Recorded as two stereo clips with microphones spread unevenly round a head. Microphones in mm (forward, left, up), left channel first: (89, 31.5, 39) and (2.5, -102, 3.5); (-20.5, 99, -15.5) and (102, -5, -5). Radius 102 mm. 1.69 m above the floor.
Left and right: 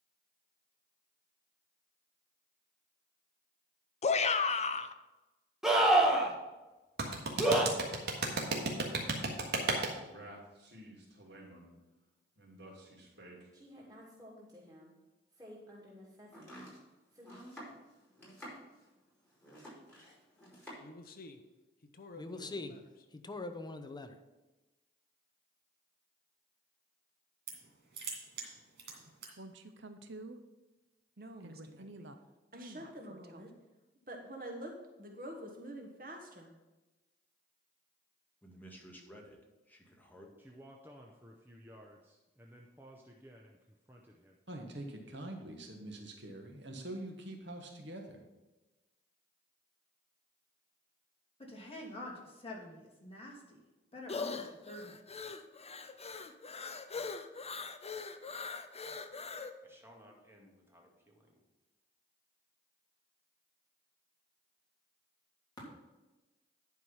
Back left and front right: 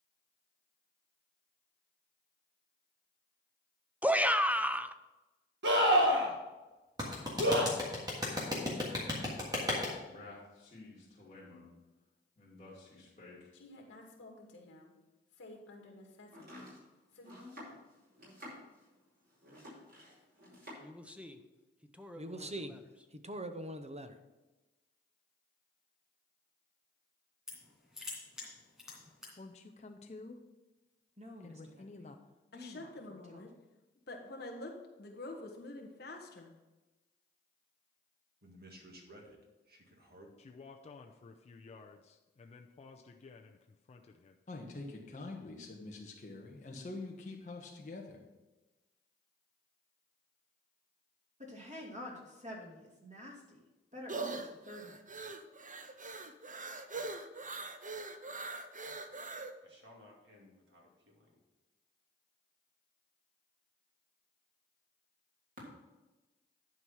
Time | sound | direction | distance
4.0 | a shout | 35° left | 0.6 m
5.6 | a scream | 35° right | 2 m
7.0 | a clap | 105° right | 1.6 m
10.0 | a man speaking | 160° right | 2.5 m
13.5 | a woman speaking | 160° left | 2 m
16.3 | chopping | 20° right | 5.5 m
20.8 | a man speaking | 40° left | 0.9 m
22.2 | a man speaking | straight ahead | 0.8 m
27.5 | crushing | 125° right | 2.5 m
29.4 | a woman speaking | 160° right | 0.7 m
31.2 | a woman speaking | 95° right | 1.2 m
32.5 | a woman speaking | 175° right | 1.3 m
38.4 | a man speaking | 20° right | 2 m
40.4 | a man speaking | 145° left | 0.6 m
44.5 | a man speaking | 165° right | 1.3 m
51.4 | a woman speaking | 5° left | 3 m
54.1 | breathing | straight ahead | 0.7 m
59.6 | a man speaking | 45° right | 2.5 m
65.6 | tapping | 10° right | 3 m